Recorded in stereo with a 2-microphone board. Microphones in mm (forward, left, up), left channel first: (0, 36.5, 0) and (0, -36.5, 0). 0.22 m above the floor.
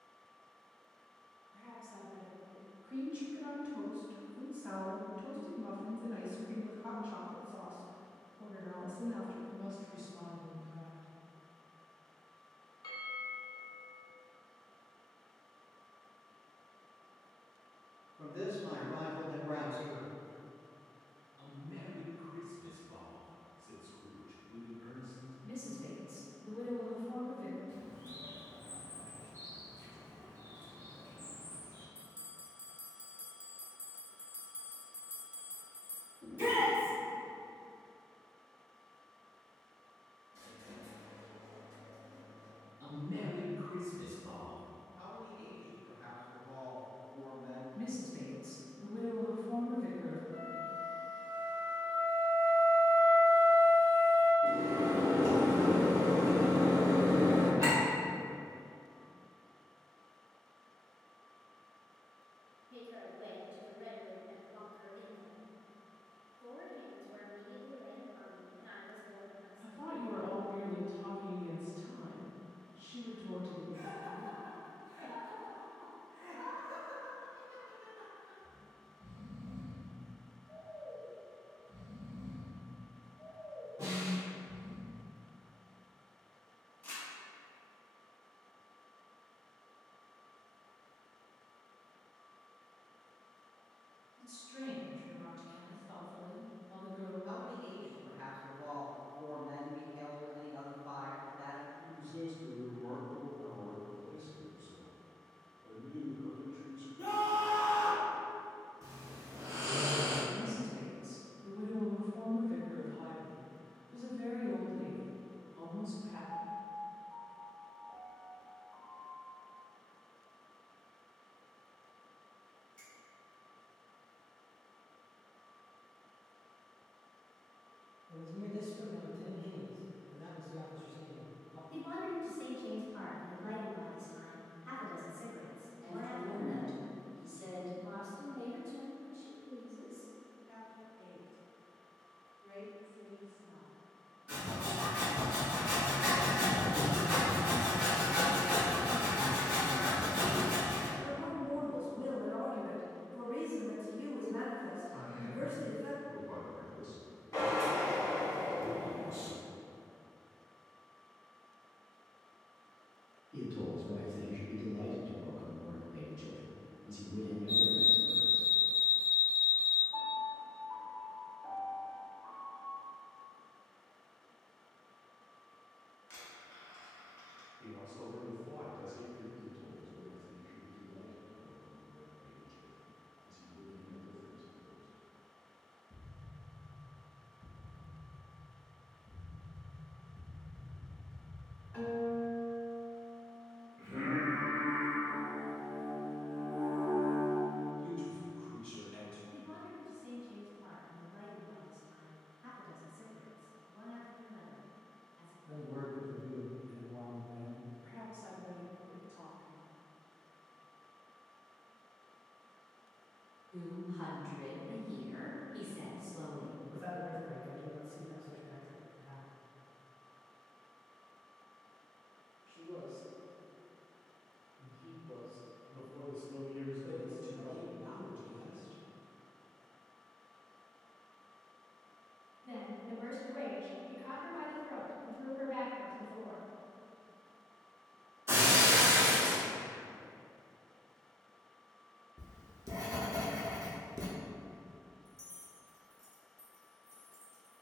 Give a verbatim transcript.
Perhaps I'll have cream chicken on toast, fruit salad, toasted muffins, and ice cream with hot chocolate sauce. Ordered Allison after we must respond in time. From this, my rival and browser. A Merry Christmas, Bob, said Scrooge, with earnestness. Missus Bates, the widow of the former vicar. A Merry Christmas, Bob. How many ages perhaps recall four men? Missus Bates, the widow of a former vicar. He turned away to the redwood and bunker in. Four hands were immediately laid upon me, and I was no less. I thought you were all really talking against time. She retorted. It's strange, remarked Kenneth thoughtfully, while the girl. How many ages perhaps recall four men beheld any other fire that possessed a remarkable power of distance. I knew how to choose. Missus Bates, the widow of a former vicar of Highbury, was a very old lady, almost pat. It was near this room number ten Hayes, and that was the officer's name. He wandered into Saint James Park and lighted by his sign half a dozen cigarettes. And after one note, he said, Boston may return when she pleases. Chapter eight. Great City Smile. But among mortals will and argument, for reason that to you is manifest, diversity of fact. He had told his wife that he should be delighted to welcome more maiden children, as he would any other friends of hers. He also never thought, as he quickly told his wife that he should be delighted to welcome more maiden children, as he would any other friends of hers. Two hundred a year, he said slowly. Without an earthquake, I do not see how such an accident could happen. She was. And he was. Before the slow years, but it's too late now to last. Then, in a burst of rage, he caught her by the throat and threw her back to the floor.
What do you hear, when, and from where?
1.5 s a woman speaking: 10° left (ahead or behind), 1.3 m
2.8 s a woman speaking: 15° right (ahead or behind), 1.0 m
9.5 s a woman speaking: 5° right (ahead or behind), 1.3 m
12.8 s a bell: 60° left (ahead or behind), 0.7 m
18.2 s a man speaking: 35° right (ahead or behind), 1.2 m
21.4 s a man speaking: 45° right (ahead or behind), 1.9 m
25.4 s a woman speaking: 10° left (ahead or behind), 1.2 m
27.7 s a bird: 30° left (ahead or behind), 1.1 m
31.9 s a bell: 25° right (ahead or behind), 0.5 m
36.2 s a shout: 25° right (ahead or behind), 1.3 m
40.3 s a squeak: 45° right (ahead or behind), 1.5 m
42.8 s a man speaking: 45° right (ahead or behind), 1.6 m
45.0 s a man speaking: 20° left (ahead or behind), 0.9 m
47.8 s a woman speaking: 15° left (ahead or behind), 1.4 m
50.3 s a flute: 25° left (ahead or behind), 0.8 m
54.4 s a microwave: 35° right (ahead or behind), 1.3 m
57.6 s a clink: 50° right (ahead or behind), 1.9 m
62.7 s a woman speaking: 20° right (ahead or behind), 1.0 m
69.6 s a woman speaking: 20° left (ahead or behind), 1.3 m
73.7 s laughter: 30° right (ahead or behind), 1.2 m
78.4 s snoring: 60° right (ahead or behind), 1.8 m
83.8 s a snare drum: 45° right (ahead or behind), 1.8 m
86.8 s crumpling: 25° left (ahead or behind), 0.9 m
94.2 s a woman speaking: 5° left (ahead or behind), 1.9 m
97.2 s a man speaking: 25° right (ahead or behind), 1.2 m
101.8 s a man speaking: 30° left (ahead or behind), 1.5 m
107.0 s a scream: 35° left (ahead or behind), 1.6 m
108.8 s snoring: 50° right (ahead or behind), 0.8 m
110.3 s a woman speaking: 30° right (ahead or behind), 1.9 m
116.3 s a piano: 10° left (ahead or behind), 1.5 m
122.8 s a finger snap: 15° left (ahead or behind), 1.2 m
128.1 s a man speaking: 10° left (ahead or behind), 1.5 m
131.7 s a woman speaking: 25° left (ahead or behind), 1.7 m
135.8 s a woman speaking: 10° right (ahead or behind), 1.2 m
137.8 s a woman speaking: 45° right (ahead or behind), 1.7 m
140.5 s a woman speaking: 5° left (ahead or behind), 1.7 m
144.3 s sawing: 20° right (ahead or behind), 1.4 m
151.0 s a woman speaking: 20° right (ahead or behind), 1.0 m
154.9 s a man speaking: 15° left (ahead or behind), 1.7 m
157.3 s a drill: 45° left (ahead or behind), 0.8 m
163.3 s a man speaking: 15° right (ahead or behind), 1.8 m
167.5 s a fire alarm: 20° left (ahead or behind), 1.9 m
169.9 s a piano: 5° left (ahead or behind), 1.1 m
176.1 s a dropped coin: 35° left (ahead or behind), 0.9 m
177.6 s a man speaking: 30° right (ahead or behind), 2.0 m
179.3 s a man speaking: centre (ahead or behind), 1.2 m
185.9 s an explosion: 55° right (ahead or behind), 1.3 m
191.7 s a guitar: 20° left (ahead or behind), 0.8 m
193.8 s singing: 45° right (ahead or behind), 0.9 m
197.8 s a man speaking: 15° left (ahead or behind), 0.9 m
199.3 s a woman speaking: 10° right (ahead or behind), 1.0 m
205.4 s a man speaking: 30° right (ahead or behind), 1.1 m
207.8 s a woman speaking: 35° left (ahead or behind), 1.5 m
213.5 s a woman speaking: 5° right (ahead or behind), 1.6 m
216.7 s a man speaking: 10° left (ahead or behind), 1.9 m
222.5 s a man speaking: 10° left (ahead or behind), 1.0 m
226.8 s a woman speaking: 20° right (ahead or behind), 1.0 m
232.4 s a woman speaking: 25° left (ahead or behind), 1.8 m
238.3 s breaking glass: 35° right (ahead or behind), 0.5 m
242.2 s writing: 60° right (ahead or behind), 0.6 m
245.1 s keys jangling: 45° right (ahead or behind), 0.9 m